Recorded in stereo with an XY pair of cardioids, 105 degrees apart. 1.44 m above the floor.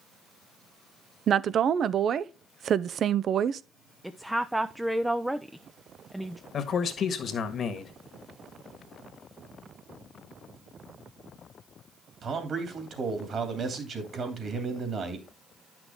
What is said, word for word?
Not at all, my boy, said the same voice. It's half after eight already. And he... Of course peace was not made. Tom briefly told of how the message had come to him in the night,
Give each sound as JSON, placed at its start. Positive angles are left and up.
{"t": 1.3, "sound": "a woman speaking", "azimuth_deg": -55, "distance_m": 0.5}
{"t": 4.0, "sound": "a woman speaking", "azimuth_deg": -5, "distance_m": 0.5}
{"t": 6.5, "sound": "a man speaking", "azimuth_deg": 50, "distance_m": 1.5}
{"t": 12.2, "sound": "a man speaking", "azimuth_deg": -50, "distance_m": 3.0}